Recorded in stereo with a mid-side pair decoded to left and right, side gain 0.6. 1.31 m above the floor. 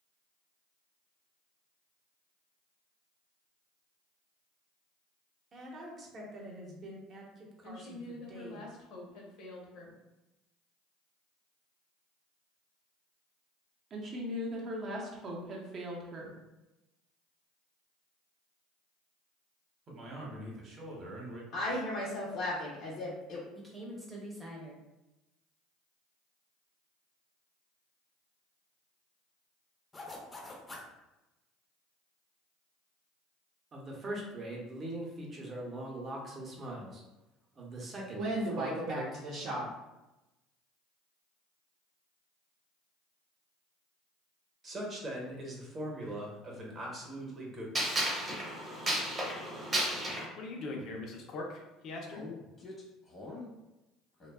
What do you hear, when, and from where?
5.5 s a woman speaking: 40° right, 0.8 m
7.6 s a woman speaking: 65° left, 0.9 m
13.9 s a woman speaking: 40° right, 0.6 m
19.9 s a man speaking: 45° right, 0.9 m
21.5 s a woman speaking: 65° left, 0.6 m
23.6 s a woman speaking: 15° right, 0.8 m
29.9 s a zipper: 20° left, 0.6 m
33.7 s a man speaking: 35° right, 0.7 m
38.1 s a woman speaking: 65° right, 0.6 m
44.6 s a man speaking: 30° right, 0.9 m
47.8 s a gunshot: 25° right, 0.9 m
50.4 s a man speaking: 55° left, 0.6 m
52.1 s a man speaking: 35° left, 0.8 m